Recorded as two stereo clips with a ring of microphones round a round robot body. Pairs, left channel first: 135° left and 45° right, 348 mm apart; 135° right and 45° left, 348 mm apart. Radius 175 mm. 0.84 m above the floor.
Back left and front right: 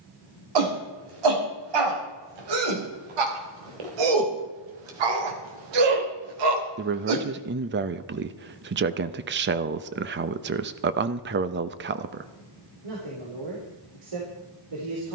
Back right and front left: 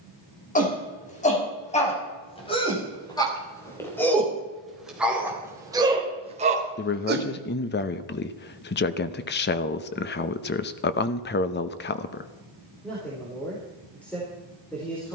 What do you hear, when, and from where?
0.6 s a shout: 65° right, 6 m; by 7.3 s 15° right, 3 m
6.8 s a man speaking: 90° right, 0.9 m
12.8 s a man speaking: 50° right, 4 m